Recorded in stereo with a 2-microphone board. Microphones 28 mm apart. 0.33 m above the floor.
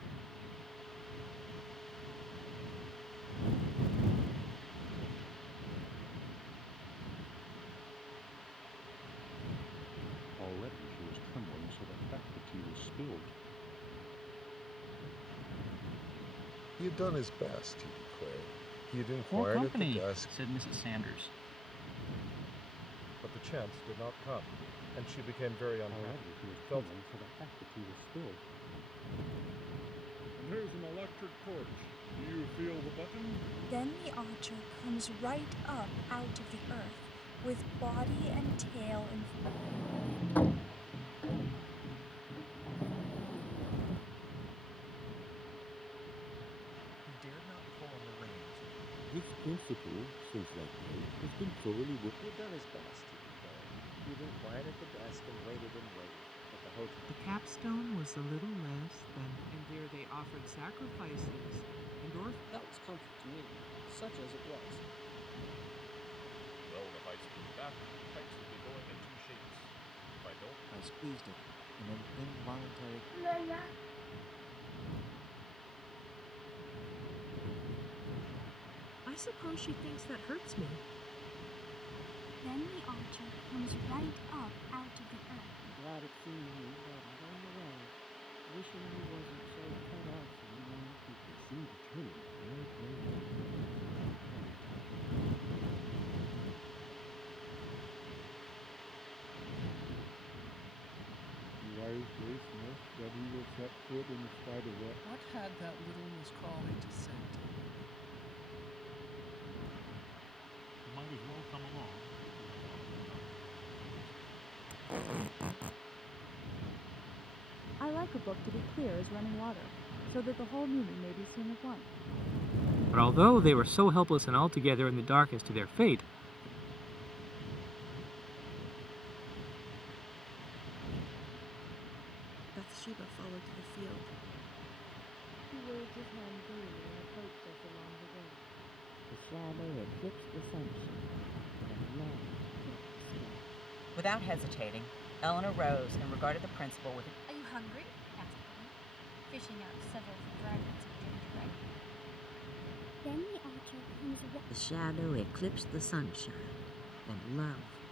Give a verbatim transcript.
Already she was trembling so that half the tea was spilled. He had done his best, he declared. He had inquired at the desk, said Missus Sanders. But the chance did not come, and she became very unhappy. He felt so that half the tea was spilled. And here's an electric torch. Do you feel the button? Then the archer comes right up out of the earth, with body and tail and... This principle, since that day, has been thoroughly worked. He had done his best, he declared. He had inquired at the desk and waited and waited at the hotel. The capstone was a little less than... And there they offered sacrifices, and Orph... That was comfort to me, such as it was. Well, if I speak back, the pipes will be going in two shapes. If I don't... I squeezed it in an involuntary... Nana. I suppose she thinks that hurts me. Then the archer comes right up out of the earth. Glad it seemed he wasn't on the way, wishing he wasn't so cut off from the young people. Seemed determined to very plainly. The wise grace must that he will set foot in spite of what? What had that little Miss Crawley to say to him? Might as well come along. I like a book to be clear as running water, so that the whole meaning may be seen at once. But although they were so helpless and altogether in the dark as to their fate, Bathsheba followed to the field. He waved his hand gaily and approached us along the way. The shadow eclipsed the sunshine, and long hit the sky. Without hesitating, Eleanor rose and regarded the principal with... Are you hungry? asked Ellen, fishing out several fragments of gingerbread. Then the archer comes... The shadow eclipsed the sunshine, and love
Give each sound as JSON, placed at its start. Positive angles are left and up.
{"t": 10.4, "sound": "a man speaking", "side_deg": 45}
{"t": 16.8, "sound": "a man speaking", "side_deg": 20}
{"t": 19.3, "sound": "a man speaking", "side_deg": -50}
{"t": 23.2, "sound": "a man speaking", "side_deg": -20}
{"t": 25.9, "sound": "a man speaking", "side_deg": -85}
{"t": 30.4, "sound": "a man speaking", "side_deg": -50}
{"t": 33.7, "sound": "a woman speaking", "side_deg": -5}
{"t": 39.5, "sound": "a sliding door", "side_deg": 85}
{"t": 47.1, "sound": "a man speaking", "side_deg": -5}
{"t": 49.1, "sound": "a man speaking", "side_deg": -80}
{"t": 52.2, "sound": "a man speaking", "side_deg": -5}
{"t": 57.1, "sound": "a woman speaking", "side_deg": -30}
{"t": 59.5, "sound": "a woman speaking", "side_deg": -35}
{"t": 62.5, "sound": "a man speaking", "side_deg": 20}
{"t": 66.7, "sound": "a man speaking", "side_deg": 35}
{"t": 70.7, "sound": "a man speaking", "side_deg": -20}
{"t": 73.1, "sound": "a child speaking", "side_deg": -30}
{"t": 79.1, "sound": "a woman speaking", "side_deg": 25}
{"t": 82.4, "sound": "a woman speaking", "side_deg": -50}
{"t": 85.6, "sound": "a woman speaking", "side_deg": -55}
{"t": 91.3, "sound": "a woman speaking", "side_deg": 40}
{"t": 101.6, "sound": "a man speaking", "side_deg": -75}
{"t": 105.0, "sound": "a woman speaking", "side_deg": -5}
{"t": 110.8, "sound": "a man speaking", "side_deg": -45}
{"t": 114.7, "sound": "tape being pulled", "side_deg": -85}
{"t": 117.8, "sound": "a woman speaking", "side_deg": 60}
{"t": 122.9, "sound": "a man speaking", "side_deg": -50}
{"t": 132.6, "sound": "a woman speaking", "side_deg": -5}
{"t": 135.5, "sound": "a woman speaking", "side_deg": 35}
{"t": 139.1, "sound": "a woman speaking", "side_deg": 55}
{"t": 144.0, "sound": "a woman speaking", "side_deg": 45}
{"t": 147.3, "sound": "a woman speaking", "side_deg": -20}
{"t": 153.0, "sound": "a woman speaking", "side_deg": 65}
{"t": 154.5, "sound": "a woman speaking", "side_deg": 35}